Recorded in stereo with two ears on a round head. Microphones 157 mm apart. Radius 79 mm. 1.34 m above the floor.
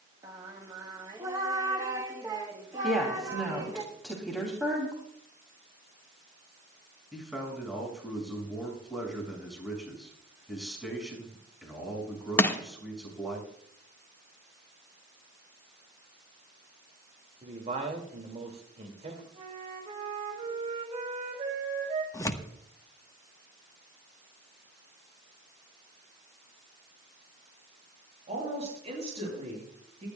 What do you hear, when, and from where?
0.2 s singing: 20° right (ahead or behind), 1.4 m
2.8 s a woman speaking: centre (ahead or behind), 3 m
7.1 s a man speaking: centre (ahead or behind), 6 m
12.4 s crushing: 15° left (ahead or behind), 1.7 m
17.4 s a man speaking: 40° right (ahead or behind), 2.5 m
19.3 s a flute: 35° right (ahead or behind), 4.5 m
22.1 s tearing paper: 20° left (ahead or behind), 1.3 m
28.3 s a woman speaking: 40° right (ahead or behind), 8 m